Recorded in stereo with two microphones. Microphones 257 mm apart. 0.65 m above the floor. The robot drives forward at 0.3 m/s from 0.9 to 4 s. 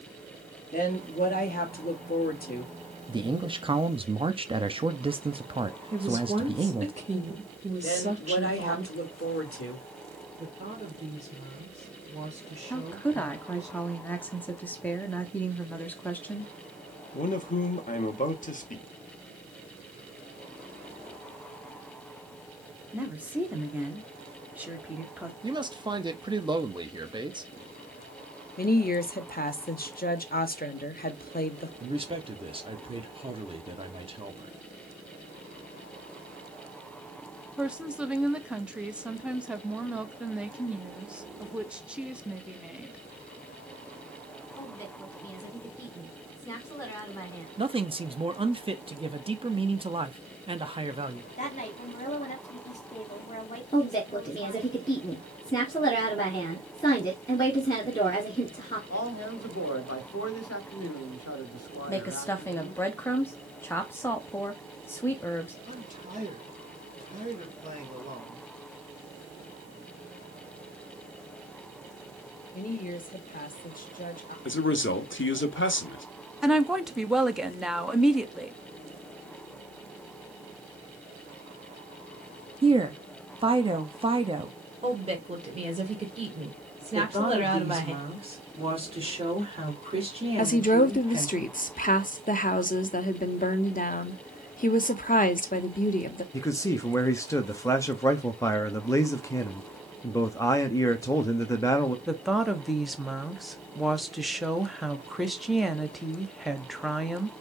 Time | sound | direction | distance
0.7 | a woman speaking | 30° left (ahead or behind) | 1.2 m
3.1 | a man speaking | 15° right (ahead or behind) | 0.7 m
5.9 | a woman speaking | 25° right (ahead or behind) | 2.5 m
7.8 | a woman speaking | 55° left (ahead or behind) | 1.5 m
10.4 | a woman speaking | 25° right (ahead or behind) | 2.5 m
12.7 | a woman speaking | 5° left (ahead or behind) | 0.8 m
17.1 | a man speaking | 30° left (ahead or behind) | 0.9 m
22.9 | a woman speaking | 5° right (ahead or behind) | 1.0 m
25.4 | a man speaking | 15° right (ahead or behind) | 0.6 m
28.6 | a woman speaking | 35° left (ahead or behind) | 0.7 m
31.8 | a man speaking | 20° right (ahead or behind) | 1.0 m
37.6 | a woman speaking | 5° right (ahead or behind) | 0.6 m
44.6 | a woman speaking | 10° left (ahead or behind) | 2.5 m
47.6 | a man speaking | 20° right (ahead or behind) | 0.6 m
51.4 | a woman speaking | 25° left (ahead or behind) | 1.4 m
53.7 | a woman speaking | 15° left (ahead or behind) | 1.5 m
58.9 | a man speaking | 60° left (ahead or behind) | 1.4 m
61.9 | a woman speaking | 10° left (ahead or behind) | 0.6 m
65.6 | a man speaking | 30° right (ahead or behind) | 2.5 m
72.5 | a woman speaking | 30° left (ahead or behind) | 1.0 m
74.5 | a man speaking | 45° left (ahead or behind) | 0.9 m
76.4 | a woman speaking | centre (ahead or behind) | 0.6 m
82.6 | a woman speaking | 20° right (ahead or behind) | 0.7 m
84.8 | a woman speaking | 20° right (ahead or behind) | 2 m
86.9 | a woman speaking | 20° right (ahead or behind) | 2.5 m
90.4 | a woman speaking | 30° left (ahead or behind) | 0.7 m
96.3 | a man speaking | 10° left (ahead or behind) | 0.6 m
102.1 | a woman speaking | centre (ahead or behind) | 0.7 m